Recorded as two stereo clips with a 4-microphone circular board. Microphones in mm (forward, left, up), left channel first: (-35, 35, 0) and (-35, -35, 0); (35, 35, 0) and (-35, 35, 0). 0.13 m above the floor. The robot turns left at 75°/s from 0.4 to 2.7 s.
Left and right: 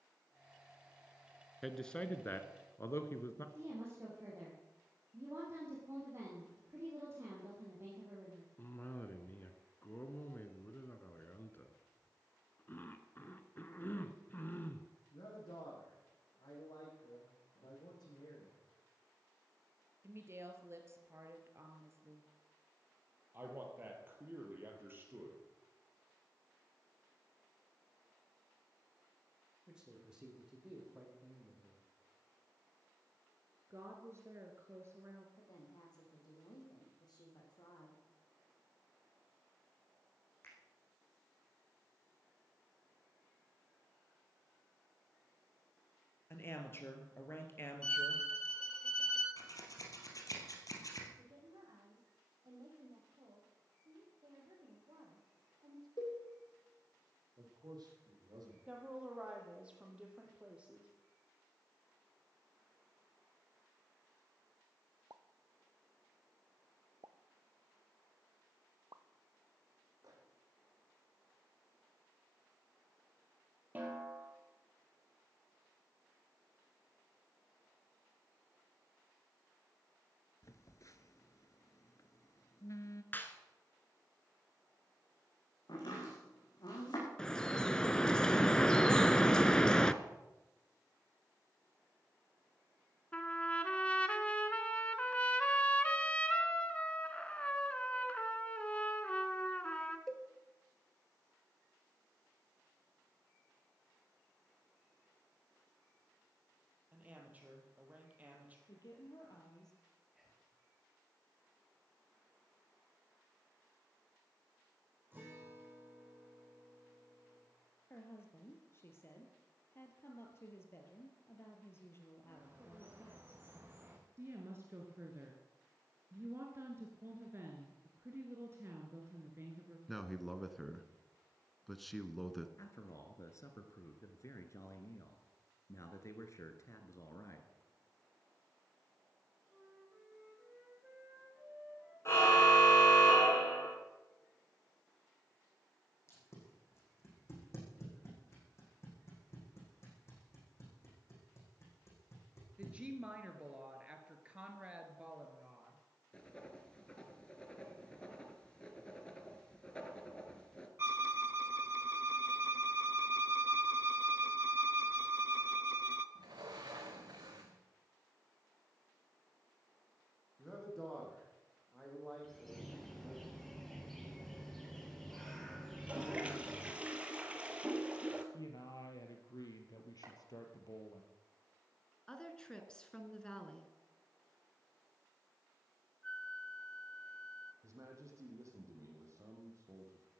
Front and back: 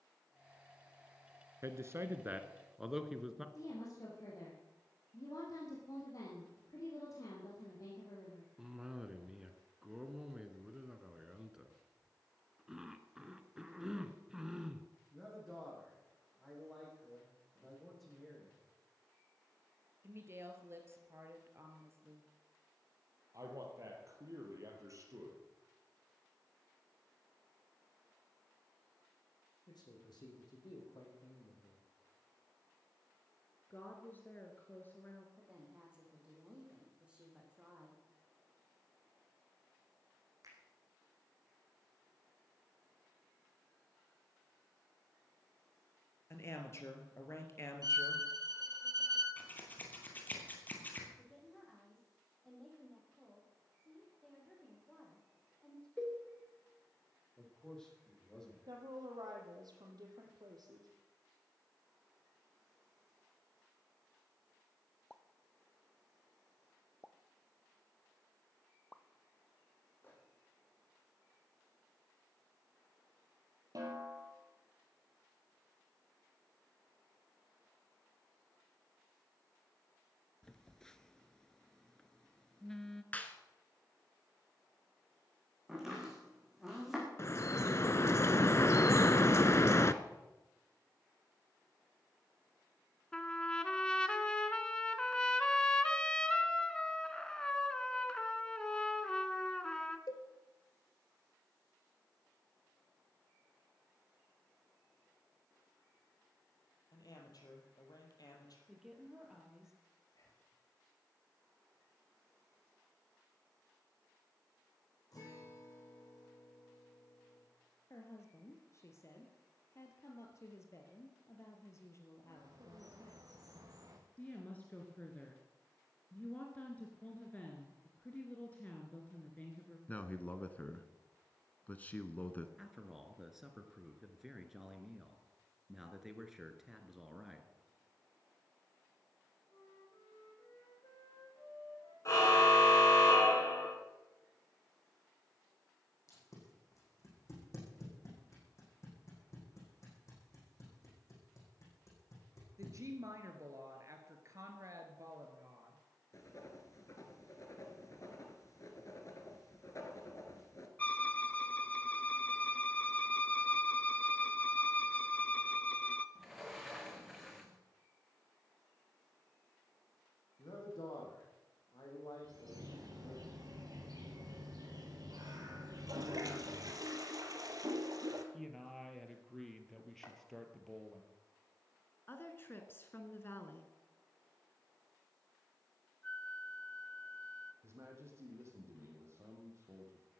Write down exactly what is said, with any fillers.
I decided that, although he was not. Yeah, must go further. We walked down to Pont Aven, a pretty little town built on the bank of a river. Madre mía, cómo me duele la garganta. You have a daughter. I like her, but I want to marry her. Henry Dale's lips parted ominously. I want that clearly understood. Which they proceeded to do quite plainly. God was there, close around. But then Patsy could do anything if she but tried. An amateur, a rank amateur. To get in her eyes and make her neck cold. See, they are dripping with water. And of course it wasn't. Several arrivals from different places. Amateur, a rank amateur. To get in her eyes. Her husband, she said, had come up to his bedroom about his usual hour. Thea must go further. He walked on to Pont Aven, a pretty little town built on the bank of a river. Now he loveth her, but she loatheth. After all, the supper proved a very jolly meal. Now that they were sure Tad was all right. The G minor ballade after Conrad Ballengard. You have a daughter. I like her. He and I had agreed that we should start the bowling. Other trips from the valley. His Majesty listened to me with some sort of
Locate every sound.
1.6 s a man speaking: straight behind, 1.3 m; by 3.5 s 100° left, 1.3 m
3.5 s a woman speaking: 35° right, 5 m
8.6 s a cough: 105° left, 1.2 m
15.1 s a man speaking: 85° left, 9 m
20.0 s a woman speaking: 135° right, 2.5 m
23.3 s a man speaking: 145° right, 3.5 m
29.7 s a man speaking: 10° right, 5.5 m
33.7 s a woman speaking: 55° right, 1.9 m
35.4 s a woman speaking: 105° left, 6.5 m
40.4 s a finger snap: 145° left, 5.5 m
46.3 s a man speaking: 45° left, 2.5 m
47.8 s a violin: 165° left, 2.5 m
49.4 s scissors: 65° left, 2.5 m
51.2 s a woman speaking: 80° right, 6.5 m
56.0 s a cowbell: 75° left, 9.5 m
57.4 s a man speaking: 85° right, 6 m
58.7 s a woman speaking: 160° right, 4 m
65.1 s a pop: 80° right, 1.0 m
70.0 s a microwave: 60° right, 4.5 m
73.8 s a snare drum: 155° right, 4 m
80.4 s a phone buzzing: 80° left, 0.9 m
83.1 s a clap: 55° left, 1.5 m
85.7 s chopping: 95° left, 7 m
87.2 s dripping: 20° left, 0.7 m
93.1 s a trumpet: 60° left, 1.2 m
100.1 s a cowbell: 10° left, 1.5 m
106.9 s a man speaking: 25° right, 4 m
108.7 s a woman speaking: 95° left, 4 m
110.1 s whispering: 5° right, 3 m
115.1 s a guitar: 30° right, 8.5 m
117.9 s a woman speaking: 40° left, 3 m
122.2 s a bird: 150° right, 4 m
124.2 s a woman speaking: 60° right, 1.8 m
129.9 s a man speaking: 5° left, 1.2 m
132.6 s a man speaking: 95° left, 1.9 m
139.5 s a flute: 10° right, 9.5 m
142.1 s a car horn: 45° left, 7 m
146.1 s tape being pulled: 40° left, 7.5 m
152.6 s a woman speaking: 160° right, 2.5 m
156.1 s writing: 20° left, 2 m
160.8 s a violin: 60° right, 0.7 m
166.2 s a sliding door: 95° right, 2.5 m
170.4 s a man speaking: 5° left, 6.5 m
172.2 s a bird: 175° left, 3.5 m
175.7 s a toilet flushing: 160° right, 1.7 m
178.3 s a man speaking: 85° left, 2.5 m
180.0 s chopping: 55° right, 7.5 m
182.1 s a woman speaking: 20° left, 1.6 m
186.0 s a flute: 40° left, 0.7 m
187.6 s a man speaking: 130° right, 4 m